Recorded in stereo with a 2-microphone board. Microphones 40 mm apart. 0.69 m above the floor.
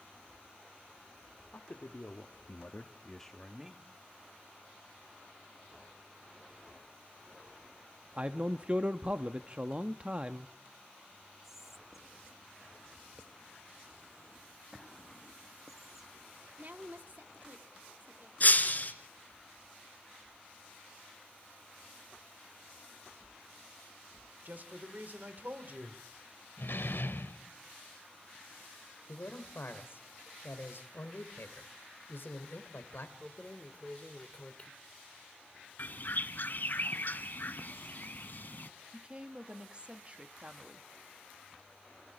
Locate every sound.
1.5 s a man speaking: 60° left (ahead or behind), 1.9 m; by 3.8 s 15° right (ahead or behind), 1.5 m
8.2 s a man speaking: 30° right (ahead or behind), 0.6 m
11.4 s whispering: 10° right (ahead or behind), 0.8 m
16.6 s a woman speaking: 50° right (ahead or behind), 1.8 m
18.4 s breaking glass: 45° left (ahead or behind), 3 m
24.4 s a man speaking: 50° right (ahead or behind), 2.5 m
26.6 s a door slam: 70° left (ahead or behind), 2 m
29.1 s a man speaking: 70° left (ahead or behind), 2.5 m
33.2 s keys jangling: 30° left (ahead or behind), 1.3 m
35.8 s a bird: 55° left (ahead or behind), 0.8 m
38.9 s a woman speaking: 30° right (ahead or behind), 1.2 m